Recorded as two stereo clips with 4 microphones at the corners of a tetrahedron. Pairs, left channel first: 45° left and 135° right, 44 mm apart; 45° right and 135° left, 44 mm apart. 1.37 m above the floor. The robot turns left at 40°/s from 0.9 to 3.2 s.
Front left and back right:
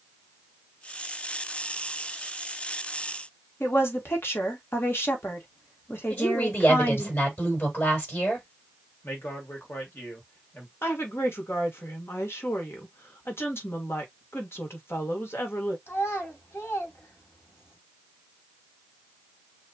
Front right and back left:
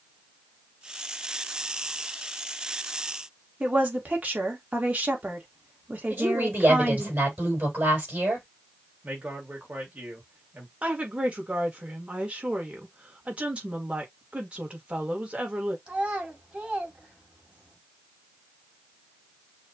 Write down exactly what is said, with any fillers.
It was the picture of a shepherd with a Did you read the kind... evidence in that blue book last year? May God requite you. And I have a great regard for him, I assure you. A gentleman-like, good sort of fellow as ever lived.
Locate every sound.
3.6 s a woman speaking: 80° left, 1.6 m
6.1 s a woman speaking: 90° left, 4 m
9.0 s a man speaking: 80° left, 2.0 m
10.8 s a woman speaking: 75° left, 1.6 m
15.9 s a child speaking: 70° left, 2 m